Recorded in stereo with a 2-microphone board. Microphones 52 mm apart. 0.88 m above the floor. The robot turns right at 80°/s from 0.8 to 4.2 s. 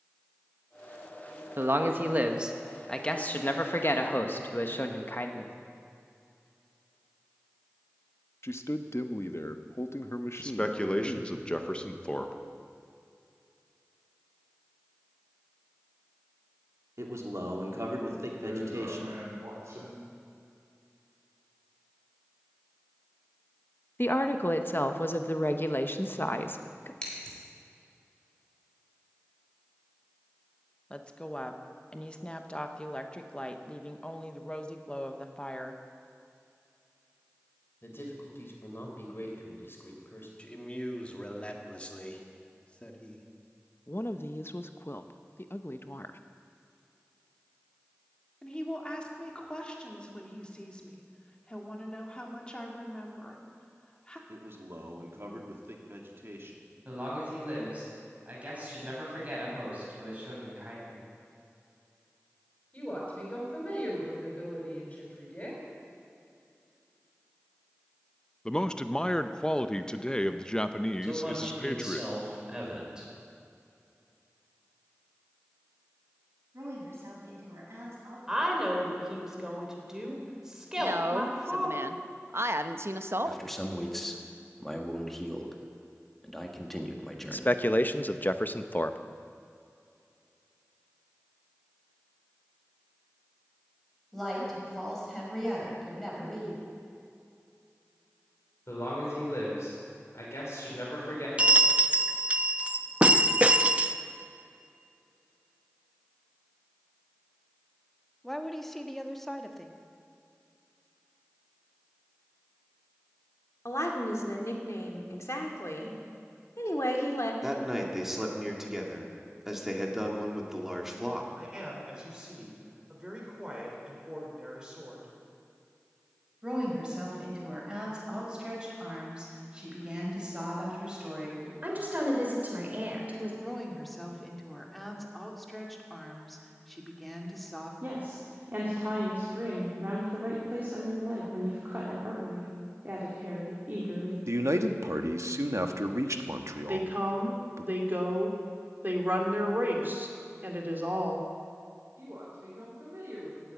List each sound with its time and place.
1.6 s a man speaking: 90° right, 1.1 m; by 5.5 s 120° left, 1.1 m
8.4 s a man speaking: 55° left (ahead or behind), 0.8 m
10.4 s a man speaking: 20° left (ahead or behind), 0.9 m
17.0 s a man speaking: 75° right (ahead or behind), 2.5 m
18.4 s a man speaking: 65° right (ahead or behind), 3 m
24.0 s a woman speaking: 45° left (ahead or behind), 0.9 m
27.0 s scissors: 20° left (ahead or behind), 4 m
30.9 s a woman speaking: 20° left (ahead or behind), 0.9 m
37.8 s a man speaking: 55° left (ahead or behind), 3 m
40.4 s a man speaking: 25° left (ahead or behind), 1.9 m
43.9 s a woman speaking: 50° left (ahead or behind), 0.7 m
48.4 s a woman speaking: 15° left (ahead or behind), 2.5 m
54.3 s a man speaking: 50° right (ahead or behind), 2 m
56.9 s a man speaking: 30° right (ahead or behind), 5.5 m
62.7 s a woman speaking: 25° left (ahead or behind), 4.5 m
68.5 s a man speaking: 15° left (ahead or behind), 0.5 m
71.0 s a man speaking: 15° right (ahead or behind), 4.5 m
76.5 s a woman speaking: 60° right (ahead or behind), 7.5 m
78.3 s a woman speaking: 10° right (ahead or behind), 3 m
80.8 s a man speaking: 55° right (ahead or behind), 0.8 m
83.2 s a man speaking: 5° left (ahead or behind), 1.8 m
87.3 s a man speaking: 40° left (ahead or behind), 0.6 m
94.1 s a woman speaking: 5° left (ahead or behind), 5.5 m
98.7 s a man speaking: 60° left (ahead or behind), 4 m
101.4 s a bell: 30° right (ahead or behind), 0.6 m
108.2 s a woman speaking: 5° left (ahead or behind), 1.2 m
113.7 s a woman speaking: 75° left (ahead or behind), 2 m
117.4 s a man speaking: 10° right (ahead or behind), 2 m
121.4 s a man speaking: 15° right (ahead or behind), 3 m
126.4 s a woman speaking: 15° right (ahead or behind), 5 m
131.6 s a woman speaking: 30° right (ahead or behind), 3.5 m
133.4 s a woman speaking: 5° left (ahead or behind), 2.5 m
137.8 s a woman speaking: 40° right (ahead or behind), 2.5 m
144.3 s a man speaking: 70° right (ahead or behind), 1.1 m
146.7 s a woman speaking: 45° right (ahead or behind), 2.5 m
152.0 s a woman speaking: 50° right (ahead or behind), 4 m